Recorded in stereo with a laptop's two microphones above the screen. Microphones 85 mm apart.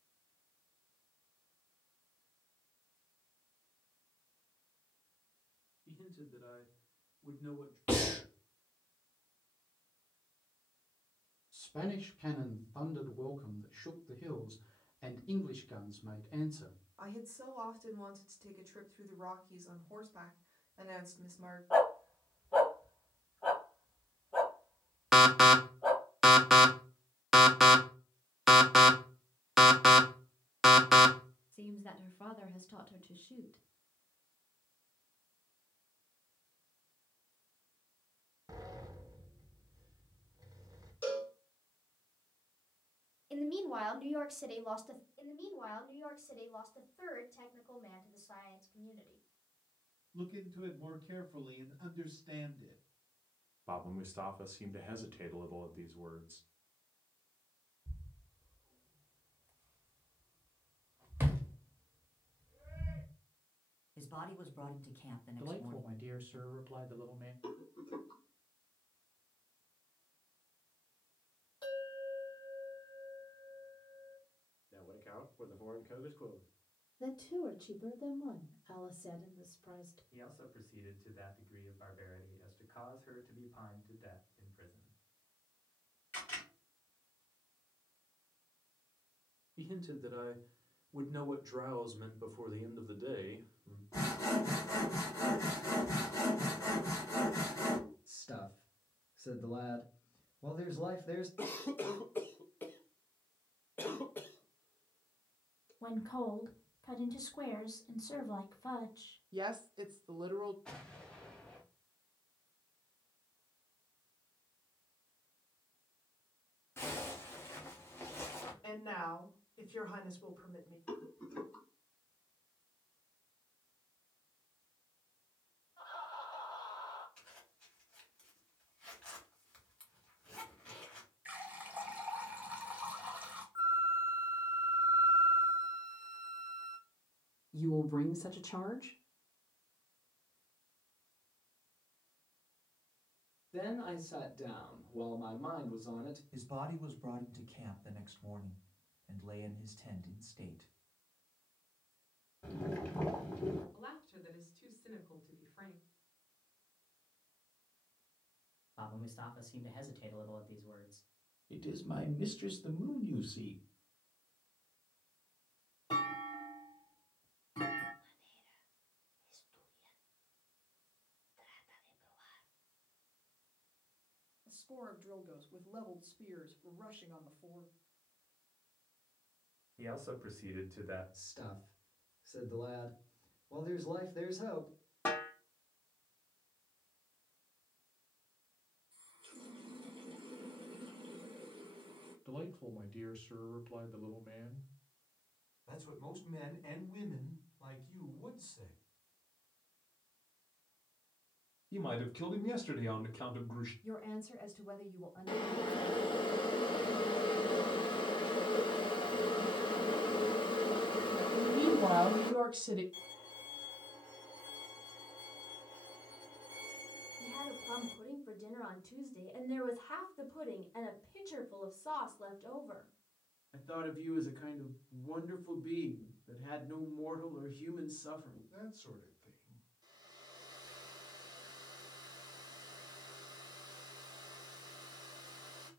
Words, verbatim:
He hinted that I would know what... Spanish cannon thundered welcome that shook the hills, and English guns made answer. I had so often wanted to take a trip through the Rockies on horseback, announced Miss Marg. Seems that her father has taught her to shoot. In the meanwhile, New York City lost a th- in the meanwhile, New York City lost a third technical man to the science community. Look into it more carefully and understand it. Baba Mustafa seemed to hesitate a little at these words. His body was brought into camp the next Delightful, morning. Delightful, my dear sir, replied the little man. That would account for the foreign coat of clothes. Then two are cheaper than one, Alice said and was surprised. He also proceeded to that degree of barbarity as to cause her to be pined to death in prison. He hinted that I would know what drowse meant before the end of the day. Stuff, said the lad. Well, there's life, there's... When cold, cut into squares and serve like fudge. Yes, it's the literal... And now, if your highness will permit me... You will bring such a charge? Then I sat down, while my mind was on it. His body was brought into camp the next morning, and lay in his tent in state. Laughter that is too cynical to be frank. Baba Mustafa seemed to hesitate a little at these words. It is my mistress the moon, you see. A score of Drilgos with leveled spears were rushing on the fort. He also proceeded to that stuff, said the lad. While there's life, there's hope. Delightful, my dear sir, replied the little man. That's what most men and women like you would say. You might have killed him yesterday on account of Grush. Your answer as to whether you will undertake... Meanwhile, New York City... We had a plum pudding for dinner on Tuesday, and there was half the pudding and a pitcher full of sauce left over. I thought of you as a kind of wonderful being that had no mortal or human suffering. That sort of thing.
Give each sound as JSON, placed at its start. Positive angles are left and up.
{"t": 5.9, "sound": "a man speaking", "side_deg": 25, "distance_m": 1.0}
{"t": 7.9, "sound": "breathing", "side_deg": 20, "distance_m": 1.4}
{"t": 11.5, "sound": "a man speaking", "side_deg": 10, "distance_m": 0.7}
{"t": 17.0, "sound": "a woman speaking", "side_deg": -30, "distance_m": 1.0}
{"t": 21.7, "sound": "a dog barking", "side_deg": 5, "distance_m": 1.2}
{"t": 25.1, "sound": "an alarm", "side_deg": 0, "distance_m": 0.7}
{"t": 31.5, "sound": "a woman speaking", "side_deg": 20, "distance_m": 0.6}
{"t": 38.5, "sound": "a sliding door", "side_deg": -40, "distance_m": 0.5}
{"t": 41.0, "sound": "a cowbell", "side_deg": 20, "distance_m": 1.4}
{"t": 43.3, "sound": "a woman speaking", "side_deg": 0, "distance_m": 0.6}
{"t": 45.2, "sound": "a woman speaking", "side_deg": 30, "distance_m": 1.4}
{"t": 50.1, "sound": "a man speaking", "side_deg": -60, "distance_m": 0.9}
{"t": 53.7, "sound": "a man speaking", "side_deg": -25, "distance_m": 0.6}
{"t": 57.9, "sound": "a thud", "side_deg": -25, "distance_m": 0.7}
{"t": 64.0, "sound": "a man speaking", "side_deg": 25, "distance_m": 0.8}
{"t": 65.4, "sound": "a man speaking", "side_deg": -20, "distance_m": 0.5}
{"t": 67.4, "sound": "a rattle", "side_deg": 70, "distance_m": 1.0}
{"t": 71.6, "sound": "a bell", "side_deg": 65, "distance_m": 1.4}
{"t": 74.7, "sound": "a man speaking", "side_deg": 30, "distance_m": 1.0}
{"t": 77.0, "sound": "a woman speaking", "side_deg": 50, "distance_m": 1.4}
{"t": 80.1, "sound": "a man speaking", "side_deg": 50, "distance_m": 1.7}
{"t": 86.1, "sound": "a camera shutter", "side_deg": 25, "distance_m": 1.6}
{"t": 89.6, "sound": "a man speaking", "side_deg": -45, "distance_m": 0.9}
{"t": 93.9, "sound": "sawing", "side_deg": 35, "distance_m": 1.3}
{"t": 98.1, "sound": "a man speaking", "side_deg": 25, "distance_m": 0.7}
{"t": 101.4, "sound": "a cough", "side_deg": 25, "distance_m": 0.8}
{"t": 105.8, "sound": "a woman speaking", "side_deg": 45, "distance_m": 0.7}
{"t": 109.3, "sound": "a woman speaking", "side_deg": -60, "distance_m": 0.5}
{"t": 110.7, "sound": "an explosion", "side_deg": 10, "distance_m": 0.6}
{"t": 116.8, "sound": "a zipper", "side_deg": 30, "distance_m": 0.7}
{"t": 118.6, "sound": "a woman speaking", "side_deg": 60, "distance_m": 1.8}
{"t": 120.9, "sound": "a rattle", "side_deg": 15, "distance_m": 1.4}
{"t": 125.8, "sound": "laughter", "side_deg": 50, "distance_m": 1.0}
{"t": 127.2, "sound": "a zipper", "side_deg": 10, "distance_m": 1.2}
{"t": 131.2, "sound": "a running tap", "side_deg": -15, "distance_m": 0.9}
{"t": 133.6, "sound": "a flute", "side_deg": -40, "distance_m": 0.9}
{"t": 137.5, "sound": "a woman speaking", "side_deg": 40, "distance_m": 0.9}
{"t": 143.5, "sound": "a man speaking", "side_deg": 15, "distance_m": 1.3}
{"t": 146.3, "sound": "a man speaking", "side_deg": -35, "distance_m": 0.9}
{"t": 152.4, "sound": "boiling", "side_deg": 20, "distance_m": 1.4}
{"t": 153.7, "sound": "a woman speaking", "side_deg": 60, "distance_m": 2.0}
{"t": 158.8, "sound": "a man speaking", "side_deg": 50, "distance_m": 1.0}
{"t": 161.5, "sound": "a man speaking", "side_deg": 70, "distance_m": 1.1}
{"t": 165.9, "sound": "a clunk", "side_deg": 50, "distance_m": 1.9}
{"t": 168.0, "sound": "whispering", "side_deg": 10, "distance_m": 1.7}
{"t": 174.5, "sound": "a woman speaking", "side_deg": -15, "distance_m": 0.8}
{"t": 179.8, "sound": "a man speaking", "side_deg": -35, "distance_m": 0.9}
{"t": 181.1, "sound": "a man speaking", "side_deg": 55, "distance_m": 1.7}
{"t": 185.1, "sound": "a snare drum", "side_deg": 20, "distance_m": 1.0}
{"t": 188.9, "sound": "a running tap", "side_deg": -80, "distance_m": 0.7}
{"t": 192.2, "sound": "a man speaking", "side_deg": 10, "distance_m": 0.9}
{"t": 195.7, "sound": "a man speaking", "side_deg": 65, "distance_m": 2.0}
{"t": 201.7, "sound": "a man speaking", "side_deg": 50, "distance_m": 1.0}
{"t": 203.8, "sound": "a woman speaking", "side_deg": 25, "distance_m": 1.5}
{"t": 205.3, "sound": "boiling", "side_deg": 70, "distance_m": 0.6}
{"t": 211.3, "sound": "a woman speaking", "side_deg": -65, "distance_m": 0.8}
{"t": 212.9, "sound": "a violin", "side_deg": 55, "distance_m": 1.7}
{"t": 217.2, "sound": "a woman speaking", "side_deg": 40, "distance_m": 1.3}
{"t": 223.5, "sound": "a woman speaking", "side_deg": 60, "distance_m": 1.4}
{"t": 228.5, "sound": "a man speaking", "side_deg": 40, "distance_m": 1.7}
{"t": 229.8, "sound": "a hair dryer", "side_deg": -50, "distance_m": 0.7}